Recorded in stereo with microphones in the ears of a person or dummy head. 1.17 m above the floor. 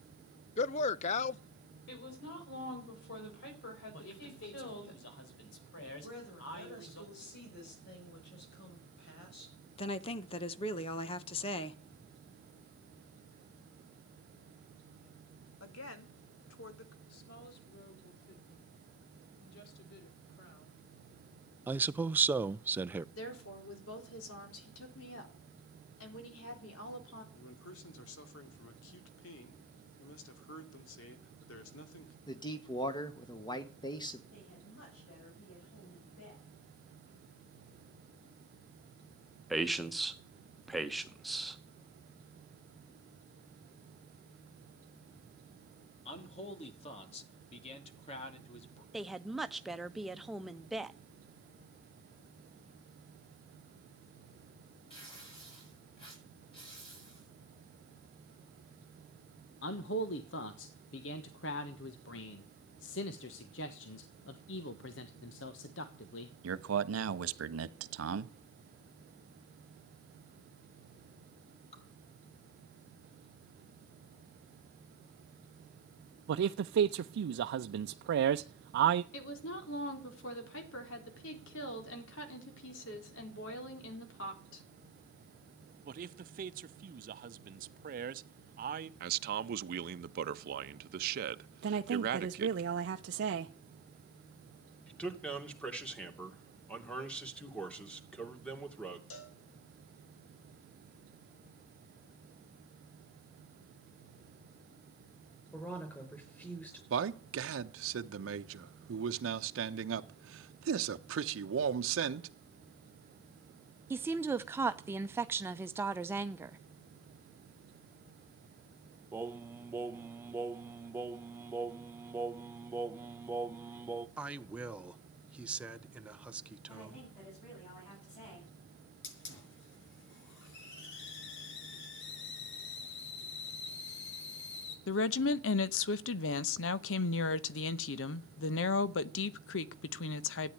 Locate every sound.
0.6 s a man speaking: 40° left (ahead or behind), 0.5 m
1.9 s a woman speaking: 70° left (ahead or behind), 5 m
3.9 s a man speaking: 85° left, 4 m
6.0 s a woman speaking: 65° left (ahead or behind), 6.5 m
9.8 s a woman speaking: 30° left (ahead or behind), 1.1 m
15.6 s a woman speaking: 75° left (ahead or behind), 2 m
17.1 s a woman speaking: 60° left (ahead or behind), 4.5 m
21.7 s a man speaking: 10° right (ahead or behind), 0.5 m
23.1 s a woman speaking: 80° left, 4 m
27.4 s a man speaking: 85° left, 2.5 m
32.3 s a man speaking: 20° left (ahead or behind), 1.3 m
34.3 s a woman speaking: 70° left (ahead or behind), 8 m
39.5 s a man speaking: centre (ahead or behind), 1.0 m
46.0 s a man speaking: 35° left (ahead or behind), 2.5 m
48.9 s a woman speaking: centre (ahead or behind), 0.9 m
54.9 s tearing paper: 30° left (ahead or behind), 8.5 m
59.6 s a man speaking: 65° left (ahead or behind), 1.1 m
66.4 s a man speaking: 85° right, 1.1 m
71.7 s dripping: 35° left (ahead or behind), 3.5 m
76.3 s a man speaking: 65° right (ahead or behind), 0.5 m
79.1 s a woman speaking: 75° left (ahead or behind), 4 m
85.8 s a man speaking: 45° right (ahead or behind), 0.7 m
89.0 s a man speaking: 55° right (ahead or behind), 0.9 m
91.6 s a woman speaking: 55° right (ahead or behind), 0.7 m
94.9 s a man speaking: 5° left (ahead or behind), 2.5 m
99.1 s a cowbell: 85° left, 2.5 m
105.5 s a woman speaking: 10° left (ahead or behind), 4.5 m
106.9 s a man speaking: 70° right (ahead or behind), 0.8 m
113.9 s a woman speaking: 15° right (ahead or behind), 0.7 m
119.1 s singing: 10° right (ahead or behind), 0.6 m
124.2 s a man speaking: 10° right (ahead or behind), 0.8 m
126.7 s a woman speaking: 40° left (ahead or behind), 8.5 m
129.0 s a hiss: 70° left (ahead or behind), 6 m
134.9 s a woman speaking: 80° left, 0.7 m